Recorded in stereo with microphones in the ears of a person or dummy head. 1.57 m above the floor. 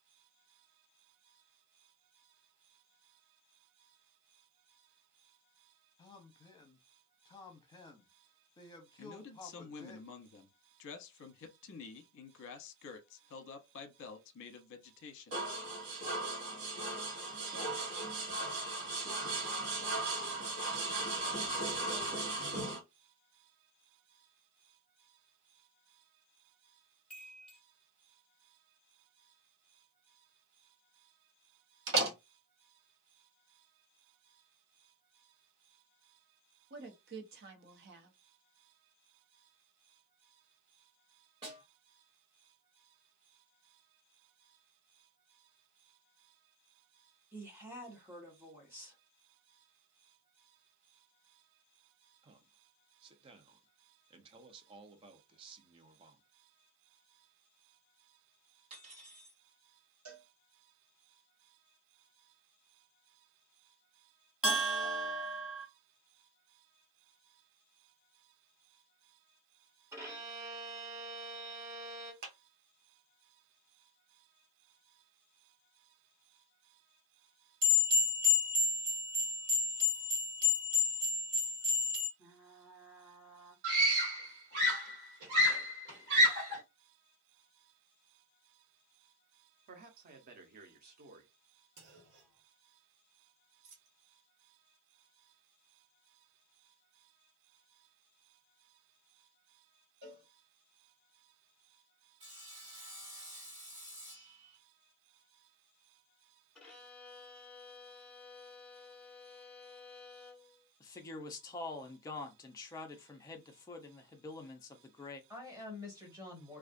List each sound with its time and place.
6.0 s a man speaking: 25° left (ahead or behind), 0.6 m
9.0 s a man speaking: 65° left (ahead or behind), 0.8 m
15.3 s dishes clattering: 70° right (ahead or behind), 1.6 m
27.1 s a chime: 10° left (ahead or behind), 0.6 m
31.9 s a door slam: 65° right (ahead or behind), 1.1 m
36.7 s a woman speaking: 60° right (ahead or behind), 0.9 m
41.4 s a snare drum: 30° right (ahead or behind), 1.7 m
47.3 s a woman speaking: 15° right (ahead or behind), 1.1 m
52.2 s a man speaking: 35° right (ahead or behind), 0.6 m
58.7 s cutlery clinking: 45° right (ahead or behind), 1.5 m
60.0 s a cowbell: 90° right, 1.6 m
64.4 s a bell: 10° right (ahead or behind), 1.4 m
69.9 s a violin: 20° right (ahead or behind), 1.3 m
72.2 s a clap: 55° right (ahead or behind), 0.8 m
77.6 s a bell: 55° right (ahead or behind), 1.3 m
82.2 s frying: 10° right (ahead or behind), 1.4 m
83.6 s a scream: 60° right (ahead or behind), 1.4 m
89.7 s a man speaking: 45° right (ahead or behind), 0.6 m
91.8 s a clunk: 70° right (ahead or behind), 1.4 m
93.6 s a dropped coin: 60° right (ahead or behind), 1.9 m
100.0 s a cowbell: 60° right (ahead or behind), 1.6 m
102.2 s sawing: 25° right (ahead or behind), 1.9 m
106.5 s a violin: centre (ahead or behind), 1.0 m
110.8 s a man speaking: 15° left (ahead or behind), 0.6 m
115.3 s a woman speaking: 10° right (ahead or behind), 0.9 m